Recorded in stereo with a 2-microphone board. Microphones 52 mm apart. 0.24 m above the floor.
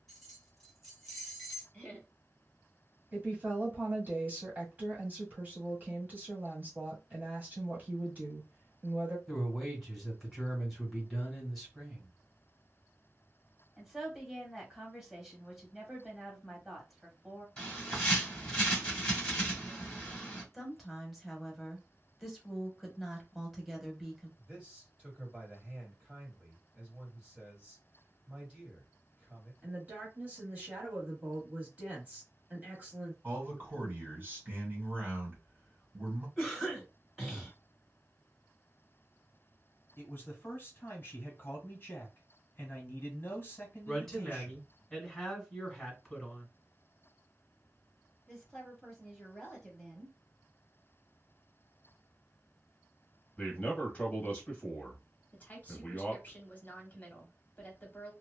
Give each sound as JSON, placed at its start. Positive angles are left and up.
{"t": 0.1, "sound": "keys jangling", "side_deg": 0, "distance_m": 1.3}
{"t": 1.7, "sound": "laughter", "side_deg": 25, "distance_m": 1.1}
{"t": 3.1, "sound": "a woman speaking", "side_deg": -30, "distance_m": 1.5}
{"t": 9.3, "sound": "a man speaking", "side_deg": -5, "distance_m": 1.6}
{"t": 13.8, "sound": "a woman speaking", "side_deg": -5, "distance_m": 1.2}
{"t": 17.6, "sound": "a bird", "side_deg": 10, "distance_m": 1.6}
{"t": 20.5, "sound": "a woman speaking", "side_deg": 0, "distance_m": 1.1}
{"t": 24.4, "sound": "a man speaking", "side_deg": -20, "distance_m": 1.7}
{"t": 29.6, "sound": "a woman speaking", "side_deg": -25, "distance_m": 1.1}
{"t": 33.2, "sound": "a man speaking", "side_deg": -40, "distance_m": 1.9}
{"t": 36.4, "sound": "a cough", "side_deg": -5, "distance_m": 1.6}
{"t": 40.0, "sound": "a man speaking", "side_deg": 40, "distance_m": 1.4}
{"t": 43.9, "sound": "a woman speaking", "side_deg": 10, "distance_m": 1.6}
{"t": 48.3, "sound": "a woman speaking", "side_deg": 5, "distance_m": 1.4}
{"t": 53.4, "sound": "a man speaking", "side_deg": 25, "distance_m": 1.0}
{"t": 55.3, "sound": "a woman speaking", "side_deg": 30, "distance_m": 1.2}